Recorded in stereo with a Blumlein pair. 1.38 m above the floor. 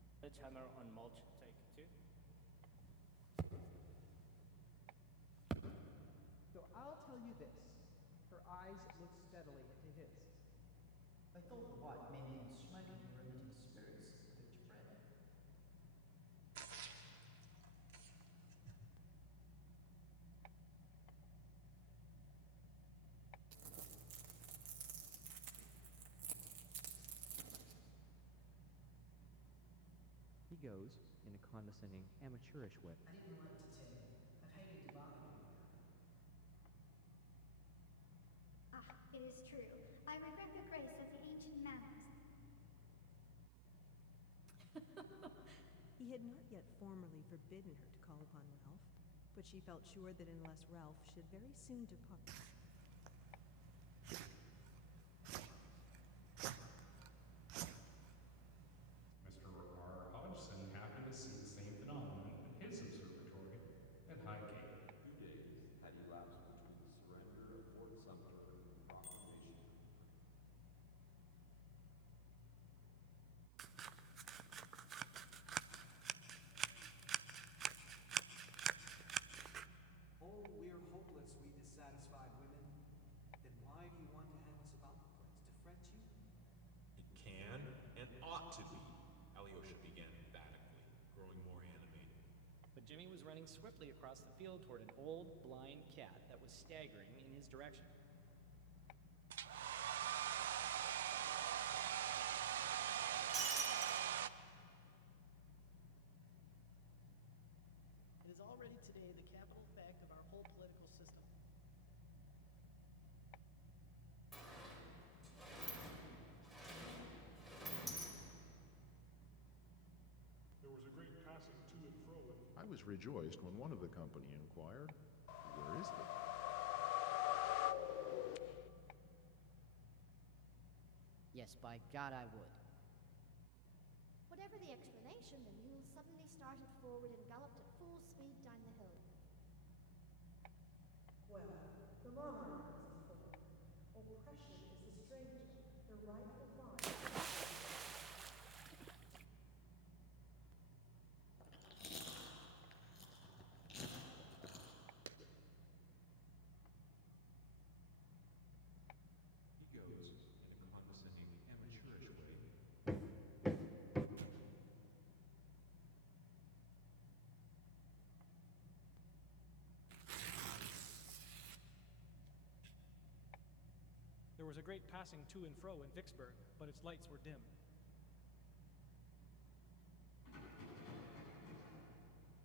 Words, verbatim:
Sledgehammer on mulch, take two. So I'll tell you this. Her eyes looked steadily into his. I thought the white men were smoking relative spirits that you read. He goes, in a condescending, amateurish way. I didn't like to tell you. I've hated to bother you. Ah, it is true. I regret the grace of the ancient manners. He had not yet formally forbidden her to call upon Ralph, but she felt sure that unless Ralph should very soon depart. Mister R. Hodgson happened to see the same phenomenon in his observatory at Highgate. Two days had elapsed between the surrender of Fort Sumter and the proclamation. Oh, we're hopeless, we dissatisfied women. Then why do you want to have us about the place? To fret you? It can and ought to be. Alyosha began emphatically, growing more animated. But Jimmy was running swiftly across the field toward an old, blind cat that was staggering in his direction. It is already today the capital fact of our whole political system. There was a great passing to and fro. I was rejoiced when one of the company inquired, "Where is it?" Yes, by God I would. Whatever the explanation, the mule suddenly started forward and galloped at full speed down the hill. Well, the monarch is full. Oppression is the stranger, the rightful fine. He goes, in a condescending, amateurish way. There was a great passing to and fro in Vicksburg, but its lights were dim.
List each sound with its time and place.
0.2 s hammering: 15° right, 1.4 m
6.5 s a woman speaking: 25° left, 1.6 m
11.3 s a man speaking: 15° right, 5.5 m
16.6 s a splash: 50° right, 1.9 m
23.5 s crumpling: 45° right, 2.0 m
30.5 s a man speaking: 5° right, 0.7 m
33.0 s a man speaking: 20° left, 8 m
38.7 s a woman speaking: 65° left, 1.9 m
44.5 s a giggle: 20° right, 2 m
46.0 s a woman speaking: 25° left, 0.7 m
52.3 s a whoosh: 45° right, 0.8 m
59.2 s a man speaking: 35° left, 7 m
65.0 s a man speaking: 65° left, 4 m
69.0 s a bicycle bell: 30° left, 4 m
73.6 s scissors: 25° right, 0.6 m
80.2 s a man speaking: 20° left, 5 m
87.0 s a man speaking: 40° right, 3 m
92.8 s a man speaking: 35° right, 1.4 m
99.3 s a hair dryer: 60° right, 0.5 m
103.3 s breaking glass: 20° right, 4 m
108.2 s a man speaking: 65° left, 1.0 m
114.3 s a sliding door: straight ahead, 4.5 m
120.6 s a man speaking: 5° right, 4 m
122.6 s a man speaking: 30° left, 1.1 m
125.3 s a whoosh: 45° left, 0.5 m
131.3 s a man speaking: 25° right, 0.7 m
134.3 s a woman speaking: 40° right, 1.8 m
141.3 s a woman speaking: 5° right, 5 m
146.8 s a splash: 20° right, 0.7 m
151.4 s chewing: 25° left, 4 m
155.1 s a clap: 60° right, 1.0 m
159.6 s a man speaking: 70° right, 3 m
162.9 s hammering: straight ahead, 1.0 m
164.2 s an explosion: 65° right, 1.1 m
169.9 s tearing paper: 45° right, 1.0 m
174.4 s a man speaking: 20° left, 0.8 m
180.2 s a rattle: 40° left, 10 m